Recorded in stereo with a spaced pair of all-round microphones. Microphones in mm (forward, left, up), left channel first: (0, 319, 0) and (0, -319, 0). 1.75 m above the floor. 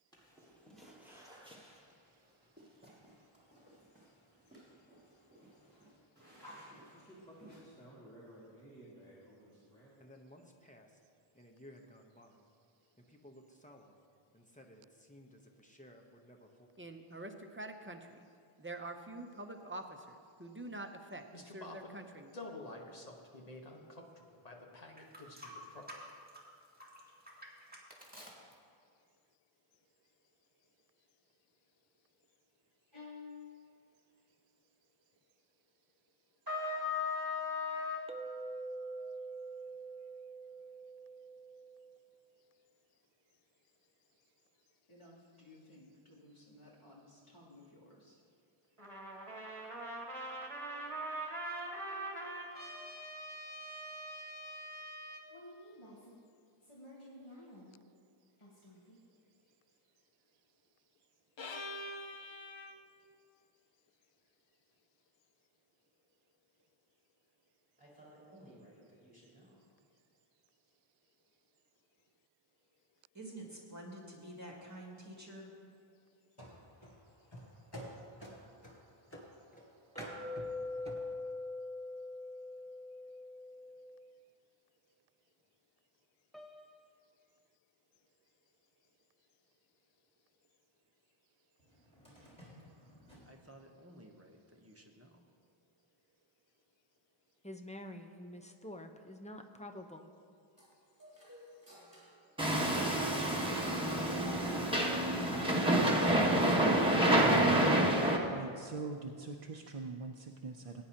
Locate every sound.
0.1 s footsteps: 5° left (ahead or behind), 2.5 m; by 7.7 s 15° right (ahead or behind), 9.5 m
6.9 s a man speaking: 10° left (ahead or behind), 2 m
10.0 s a man speaking: 10° left (ahead or behind), 1.0 m
16.8 s a man speaking: 20° right (ahead or behind), 0.7 m
21.3 s a man speaking: 85° left, 1.4 m
25.0 s a running tap: 15° right (ahead or behind), 1.8 m
27.9 s a crack: 15° right (ahead or behind), 2 m
32.9 s a violin: 50° left (ahead or behind), 5 m
36.5 s a trumpet: 35° right (ahead or behind), 1.8 m
38.1 s a clink: 10° right (ahead or behind), 0.7 m
44.9 s a woman speaking: 50° left (ahead or behind), 3 m
48.8 s a trumpet: 55° right (ahead or behind), 1.3 m
52.5 s a trumpet: 15° right (ahead or behind), 1.1 m
55.3 s a woman speaking: 50° left (ahead or behind), 1.6 m
61.4 s a violin: 45° left (ahead or behind), 0.6 m
67.8 s a man speaking: 15° right (ahead or behind), 4.5 m
73.2 s a woman speaking: 25° right (ahead or behind), 2 m
76.4 s running footsteps: 50° left (ahead or behind), 2.5 m; by 81.0 s 10° right (ahead or behind), 1.8 m
80.0 s a clink: 10° left (ahead or behind), 4.5 m
86.3 s a piano: centre (ahead or behind), 0.5 m
91.6 s a cupboard door: 10° left (ahead or behind), 4 m
93.2 s a man speaking: 20° right (ahead or behind), 1.0 m
97.4 s a woman speaking: 10° left (ahead or behind), 0.6 m
100.6 s a chime: 25° right (ahead or behind), 4.5 m
102.4 s hammering: 10° right (ahead or behind), 1.1 m
108.3 s a woman speaking: 65° right (ahead or behind), 0.7 m